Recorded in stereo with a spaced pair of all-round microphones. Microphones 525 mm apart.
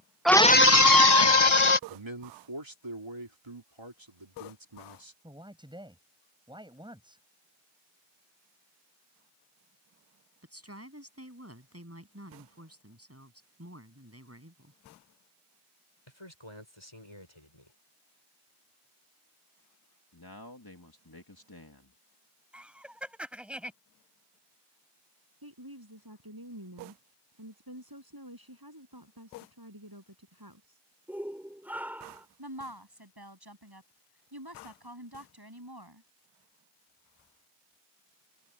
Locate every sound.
0.2 s a scream: centre (ahead or behind); by 1.8 s 65° left (ahead or behind)
1.9 s a man speaking: 60° right (ahead or behind)
5.2 s a man speaking: 10° right (ahead or behind)
10.4 s a woman speaking: 25° right (ahead or behind)
16.1 s a man speaking: 65° left (ahead or behind)
20.1 s a man speaking: 45° left (ahead or behind)
22.5 s laughter: centre (ahead or behind)
25.4 s a woman speaking: 40° right (ahead or behind)
31.1 s a shout: 5° right (ahead or behind)
32.4 s a woman speaking: 45° right (ahead or behind)